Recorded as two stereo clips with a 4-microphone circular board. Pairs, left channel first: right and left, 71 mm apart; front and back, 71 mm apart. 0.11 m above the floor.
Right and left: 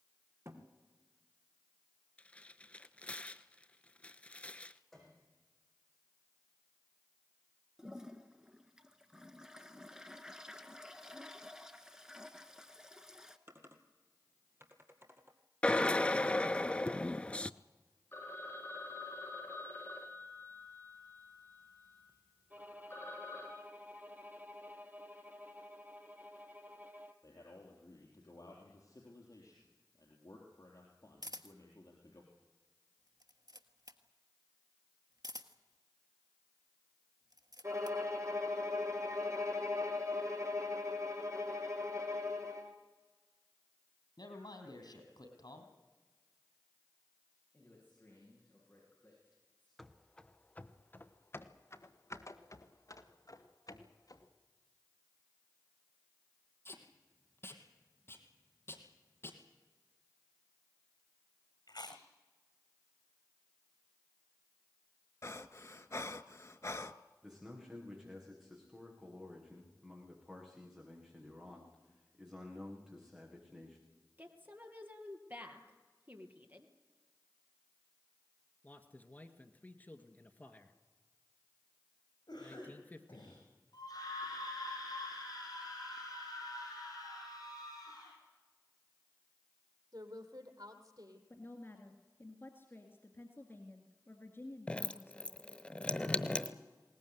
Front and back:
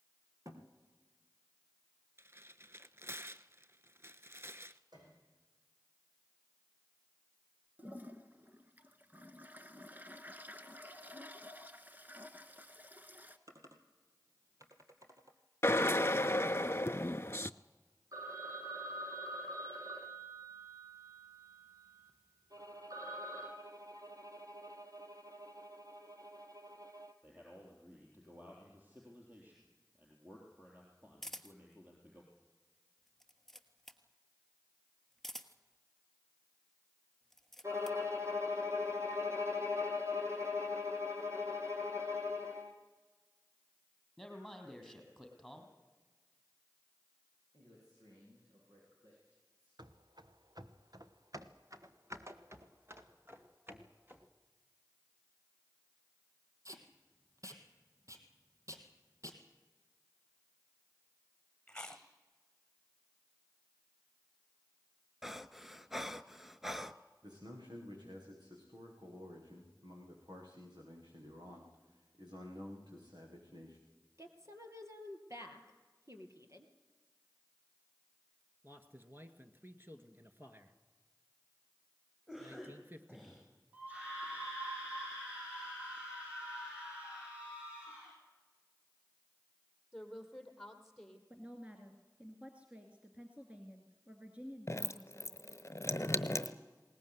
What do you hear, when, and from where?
0.5 s a thud: 140° left, 3.5 m
2.2 s tearing paper: 155° right, 0.6 m
4.9 s a piano: 175° right, 6.5 m
7.8 s a toilet flushing: 160° left, 1.1 m
13.5 s typing on a keyboard: 145° left, 2.0 m
15.6 s a drill: 25° right, 0.5 m
18.1 s a phone ringing: 145° right, 3 m
22.5 s a violin: 155° left, 1.4 m
27.2 s a man speaking: 120° right, 3.5 m
31.2 s a camera shutter: 85° left, 1.2 m
37.6 s a violin: 130° left, 2.5 m
44.2 s a man speaking: 95° right, 4.5 m
47.5 s a man speaking: 155° right, 8 m
49.8 s running footsteps: straight behind, 1.2 m; by 54.3 s 120° right, 3 m
56.6 s tape being pulled: 145° right, 2 m
61.7 s chewing: 80° right, 2.0 m
65.2 s breathing: 95° right, 0.7 m
67.2 s a man speaking: 170° left, 7.5 m
74.2 s a woman speaking: 145° left, 2.5 m
78.6 s a man speaking: 140° right, 1.8 m
82.3 s a cough: 100° right, 6 m
83.7 s a scream: 110° right, 4.5 m
89.9 s a woman speaking: 85° left, 3.5 m
91.3 s a woman speaking: 120° right, 2 m
94.7 s dripping: 25° right, 1.1 m